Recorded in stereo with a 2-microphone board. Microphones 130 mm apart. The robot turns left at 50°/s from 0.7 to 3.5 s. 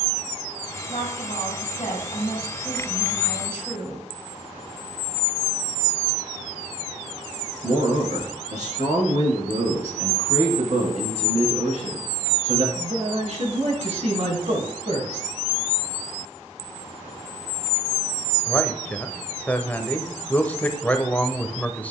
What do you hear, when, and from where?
0.9 s a woman speaking: 110° left, 4.5 m; by 4.0 s 20° right, 4.5 m
7.6 s a man speaking: 65° right (ahead or behind), 3.5 m
12.8 s a man speaking: 55° right (ahead or behind), 2.5 m
18.5 s a man speaking: 10° left (ahead or behind), 1.1 m